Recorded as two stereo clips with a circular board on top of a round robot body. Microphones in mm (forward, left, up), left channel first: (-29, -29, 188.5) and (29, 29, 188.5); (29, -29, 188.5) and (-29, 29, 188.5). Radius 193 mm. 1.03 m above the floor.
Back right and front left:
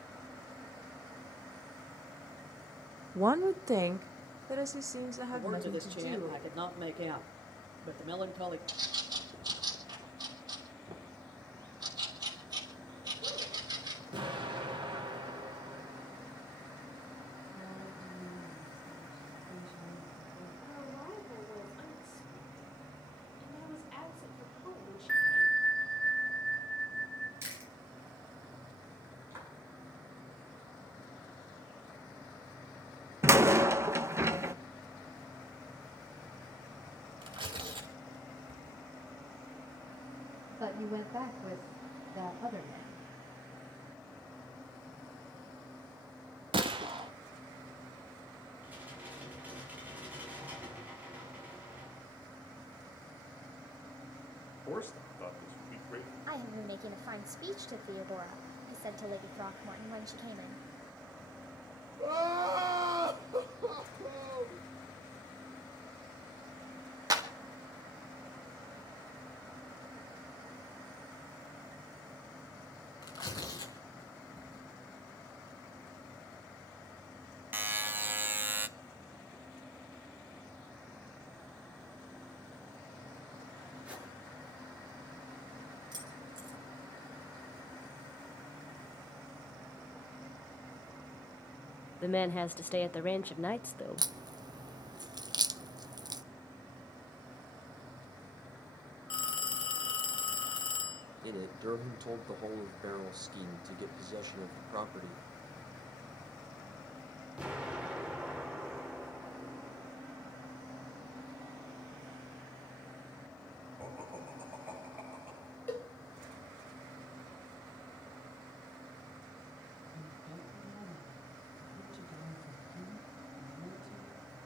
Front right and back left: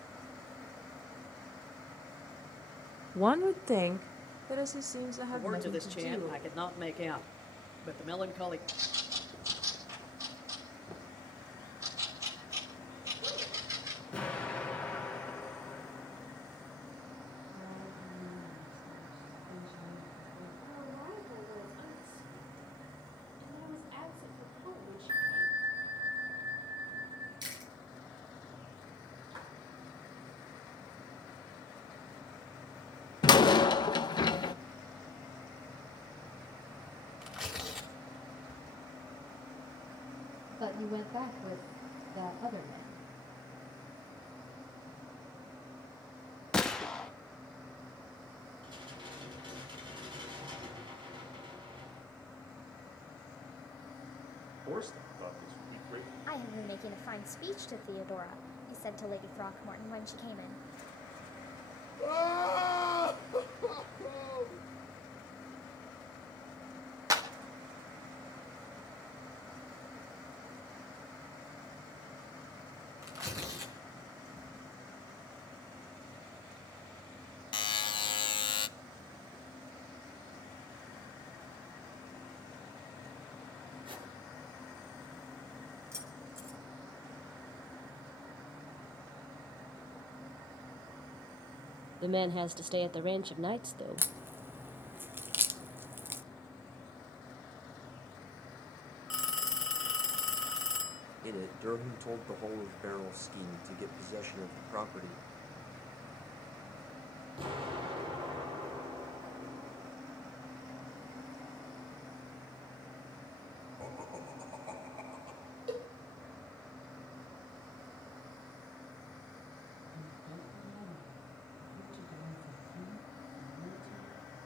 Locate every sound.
3.1 s a woman speaking: 55° left, 0.6 m; by 6.3 s 95° left, 2.5 m
5.3 s a man speaking: 40° left, 2.5 m
8.7 s a bird: 80° left, 3 m
14.1 s an explosion: 30° left, 2.5 m
17.5 s a woman speaking: 130° left, 5.5 m
20.6 s a woman speaking: 140° left, 4 m
25.1 s a bell: 140° left, 3.5 m
27.4 s chewing: 105° left, 9 m
29.3 s a clap: 105° left, 7.5 m
33.2 s a door slam: 10° right, 0.8 m
37.2 s tearing paper: 55° left, 4 m
40.5 s a woman speaking: 100° left, 1.9 m
46.5 s a gunshot: 35° left, 0.9 m
48.6 s dishes clattering: 115° left, 7.5 m
54.7 s a man speaking: 160° left, 3 m
56.3 s a woman speaking: 5° left, 1.4 m
62.0 s crying: 5° left, 0.5 m
67.1 s a clap: 90° left, 2 m
73.0 s tearing paper: 175° right, 4.5 m
77.5 s a buzzer: 20° right, 0.5 m
83.8 s a whoosh: 120° left, 8 m
85.9 s keys jangling: 75° left, 4.5 m
92.0 s a woman speaking: 155° left, 0.6 m
94.0 s a crack: 70° left, 0.9 m
99.1 s a phone ringing: 140° right, 3 m
101.2 s a man speaking: 75° left, 1.5 m
107.4 s an explosion: 120° left, 3 m
113.8 s laughter: 115° left, 9.5 m
115.7 s a cowbell: 160° left, 2.5 m
119.9 s a woman speaking: 130° left, 7 m